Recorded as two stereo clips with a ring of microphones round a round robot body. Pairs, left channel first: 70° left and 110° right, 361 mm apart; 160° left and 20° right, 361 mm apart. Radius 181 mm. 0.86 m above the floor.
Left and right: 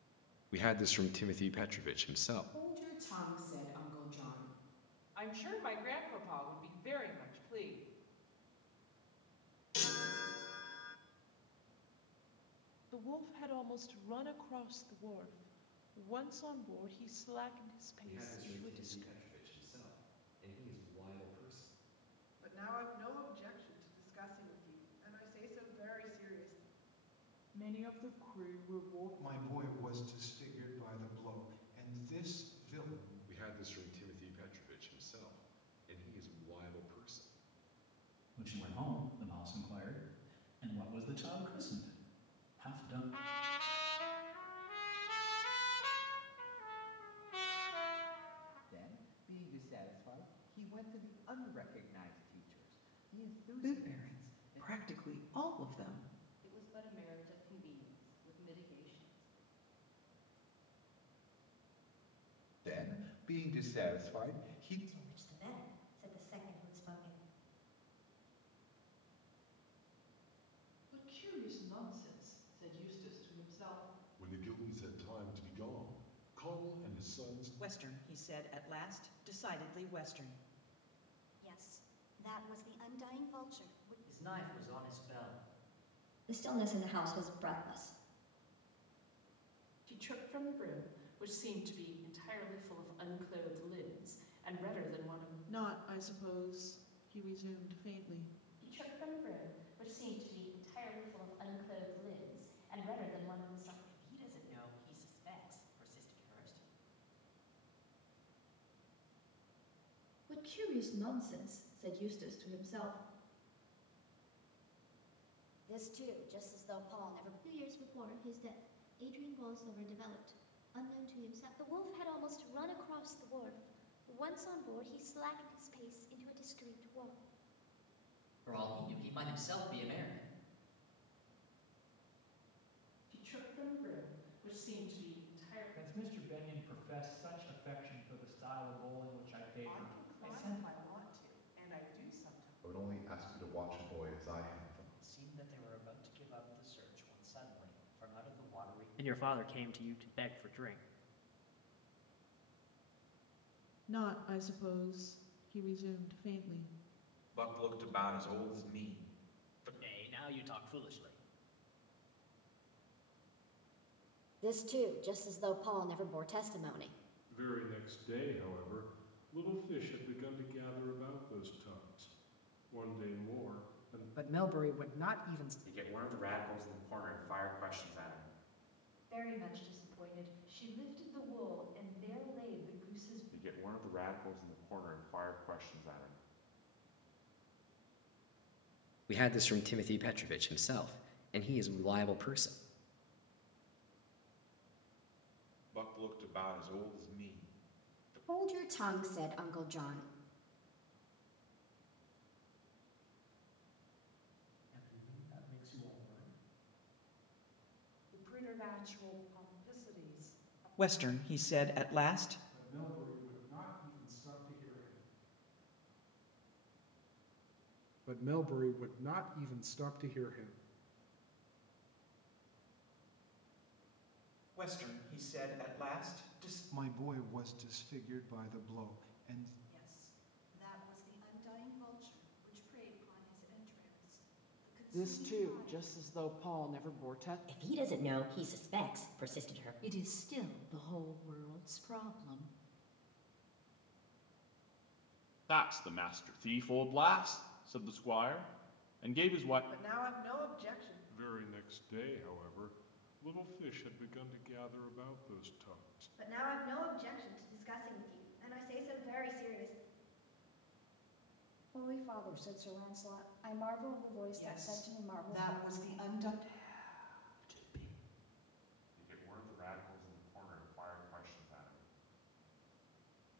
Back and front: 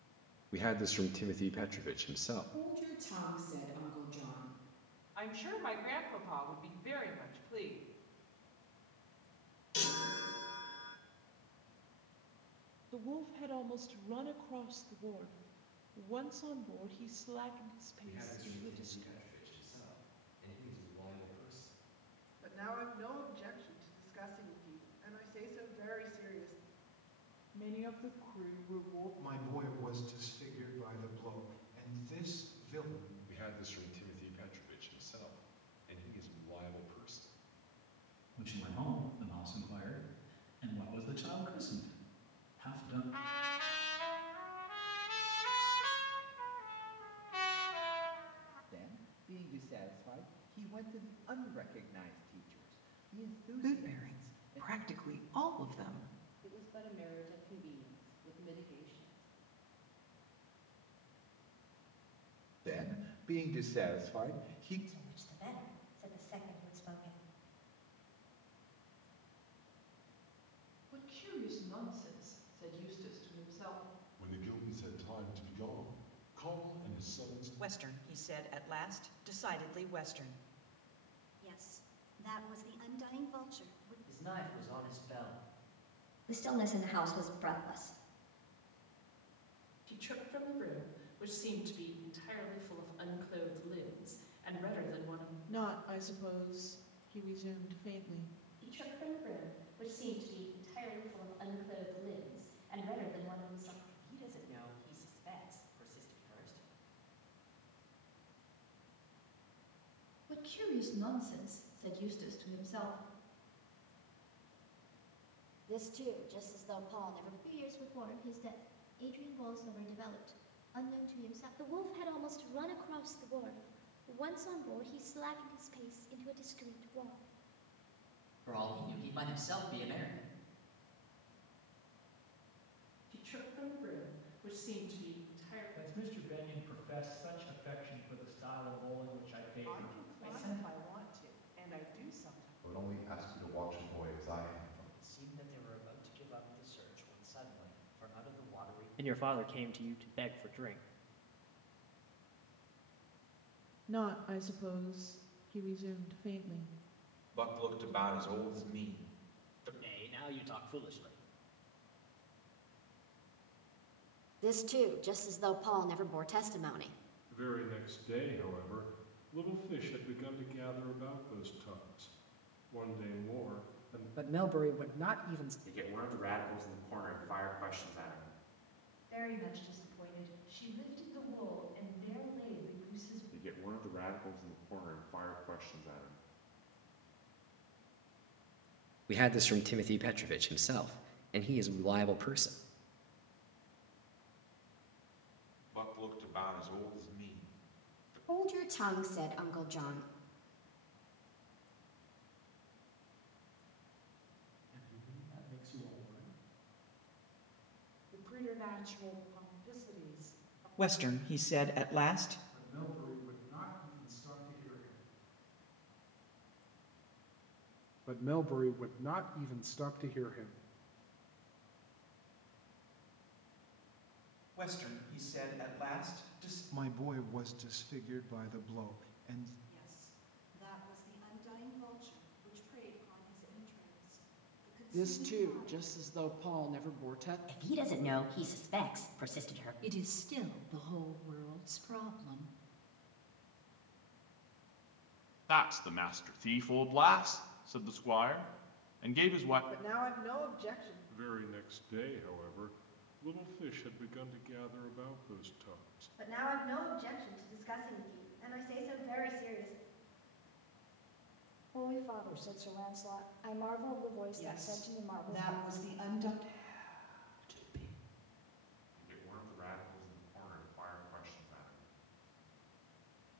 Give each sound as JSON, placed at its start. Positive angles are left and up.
{"t": 0.5, "sound": "a man speaking", "azimuth_deg": 80, "distance_m": 0.5}
{"t": 2.5, "sound": "a woman speaking", "azimuth_deg": 90, "distance_m": 4.0}
{"t": 5.2, "sound": "a woman speaking", "azimuth_deg": 125, "distance_m": 3.0}
{"t": 9.7, "sound": "a chime", "azimuth_deg": 115, "distance_m": 0.6}
{"t": 12.9, "sound": "a woman speaking", "azimuth_deg": 50, "distance_m": 0.9}
{"t": 18.1, "sound": "a man speaking", "azimuth_deg": 160, "distance_m": 4.0}
{"t": 22.4, "sound": "a woman speaking", "azimuth_deg": 65, "distance_m": 3.0}
{"t": 27.5, "sound": "a woman speaking", "azimuth_deg": 160, "distance_m": 1.2}
{"t": 29.2, "sound": "a man speaking", "azimuth_deg": 115, "distance_m": 4.5}
{"t": 33.3, "sound": "a man speaking", "azimuth_deg": 170, "distance_m": 1.7}
{"t": 38.4, "sound": "a man speaking", "azimuth_deg": 165, "distance_m": 3.5}
{"t": 43.1, "sound": "a trumpet", "azimuth_deg": 140, "distance_m": 1.2}
{"t": 48.7, "sound": "a man speaking", "azimuth_deg": 45, "distance_m": 1.3}
{"t": 53.6, "sound": "a woman speaking", "azimuth_deg": 5, "distance_m": 1.2}
{"t": 56.4, "sound": "a woman speaking", "azimuth_deg": 80, "distance_m": 4.0}
{"t": 62.6, "sound": "a man speaking", "azimuth_deg": 60, "distance_m": 1.7}
{"t": 64.9, "sound": "a woman speaking", "azimuth_deg": 175, "distance_m": 4.5}
{"t": 70.9, "sound": "a woman speaking", "azimuth_deg": 120, "distance_m": 6.5}
{"t": 74.2, "sound": "a man speaking", "azimuth_deg": 150, "distance_m": 3.0}
{"t": 77.6, "sound": "a man speaking", "azimuth_deg": -5, "distance_m": 1.3}
{"t": 81.4, "sound": "a woman speaking", "azimuth_deg": 35, "distance_m": 1.6}
{"t": 84.1, "sound": "a man speaking", "azimuth_deg": 125, "distance_m": 6.5}
{"t": 86.3, "sound": "a woman speaking", "azimuth_deg": -170, "distance_m": 3.0}
{"t": 89.9, "sound": "a woman speaking", "azimuth_deg": 170, "distance_m": 3.5}
{"t": 95.5, "sound": "a woman speaking", "azimuth_deg": 120, "distance_m": 1.3}
{"t": 98.6, "sound": "a woman speaking", "azimuth_deg": 70, "distance_m": 5.0}
{"t": 103.9, "sound": "a woman speaking", "azimuth_deg": 75, "distance_m": 5.5}
{"t": 110.3, "sound": "a woman speaking", "azimuth_deg": -175, "distance_m": 4.5}
{"t": 115.7, "sound": "a woman speaking", "azimuth_deg": 55, "distance_m": 2.5}
{"t": 117.4, "sound": "a woman speaking", "azimuth_deg": -170, "distance_m": 2.5}
{"t": 121.6, "sound": "a woman speaking", "azimuth_deg": 40, "distance_m": 1.6}
{"t": 128.5, "sound": "a man speaking", "azimuth_deg": 110, "distance_m": 3.5}
{"t": 133.1, "sound": "a woman speaking", "azimuth_deg": 120, "distance_m": 6.0}
{"t": 135.8, "sound": "a man speaking", "azimuth_deg": 170, "distance_m": 3.5}
{"t": 139.7, "sound": "a woman speaking", "azimuth_deg": 60, "distance_m": 3.0}
{"t": 142.6, "sound": "a man speaking", "azimuth_deg": 160, "distance_m": 3.0}
{"t": 144.9, "sound": "a man speaking", "azimuth_deg": 140, "distance_m": 4.5}
{"t": 149.0, "sound": "a man speaking", "azimuth_deg": 40, "distance_m": 0.7}
{"t": 153.9, "sound": "a woman speaking", "azimuth_deg": 65, "distance_m": 0.7}
{"t": 157.3, "sound": "a man speaking", "azimuth_deg": 55, "distance_m": 3.0}
{"t": 159.8, "sound": "a man speaking", "azimuth_deg": 80, "distance_m": 1.3}
{"t": 164.4, "sound": "a woman speaking", "azimuth_deg": -40, "distance_m": 0.7}
{"t": 167.3, "sound": "a man speaking", "azimuth_deg": 125, "distance_m": 2.5}
{"t": 174.2, "sound": "a man speaking", "azimuth_deg": 45, "distance_m": 0.9}
{"t": 175.7, "sound": "a man speaking", "azimuth_deg": 115, "distance_m": 4.5}
{"t": 179.1, "sound": "a woman speaking", "azimuth_deg": 160, "distance_m": 5.5}
{"t": 183.3, "sound": "a man speaking", "azimuth_deg": 90, "distance_m": 0.9}
{"t": 189.1, "sound": "a man speaking", "azimuth_deg": 25, "distance_m": 0.5}
{"t": 195.7, "sound": "a man speaking", "azimuth_deg": 180, "distance_m": 1.5}
{"t": 198.3, "sound": "a woman speaking", "azimuth_deg": 160, "distance_m": 1.0}
{"t": 204.7, "sound": "a man speaking", "azimuth_deg": 55, "distance_m": 3.5}
{"t": 208.1, "sound": "a woman speaking", "azimuth_deg": 50, "distance_m": 3.5}
{"t": 210.8, "sound": "a man speaking", "azimuth_deg": 115, "distance_m": 0.5}
{"t": 212.5, "sound": "a man speaking", "azimuth_deg": 165, "distance_m": 5.5}
{"t": 218.1, "sound": "a man speaking", "azimuth_deg": -125, "distance_m": 0.5}
{"t": 224.6, "sound": "a man speaking", "azimuth_deg": 155, "distance_m": 5.5}
{"t": 226.7, "sound": "a man speaking", "azimuth_deg": -75, "distance_m": 0.7}
{"t": 229.7, "sound": "a woman speaking", "azimuth_deg": 110, "distance_m": 4.5}
{"t": 234.9, "sound": "a woman speaking", "azimuth_deg": -10, "distance_m": 0.7}
{"t": 237.5, "sound": "a woman speaking", "azimuth_deg": 180, "distance_m": 1.1}
{"t": 239.8, "sound": "a woman speaking", "azimuth_deg": -10, "distance_m": 0.9}
{"t": 245.5, "sound": "a man speaking", "azimuth_deg": 140, "distance_m": 0.6}
{"t": 249.7, "sound": "a woman speaking", "azimuth_deg": 75, "distance_m": 2.0}
{"t": 251.1, "sound": "a man speaking", "azimuth_deg": 35, "distance_m": 0.9}
{"t": 256.2, "sound": "a woman speaking", "azimuth_deg": 125, "distance_m": 6.0}
{"t": 261.7, "sound": "a woman speaking", "azimuth_deg": 150, "distance_m": 1.6}
{"t": 264.4, "sound": "a woman speaking", "azimuth_deg": 85, "distance_m": 7.0}
{"t": 266.4, "sound": "whispering", "azimuth_deg": 35, "distance_m": 2.5}
{"t": 269.0, "sound": "a man speaking", "azimuth_deg": 165, "distance_m": 4.5}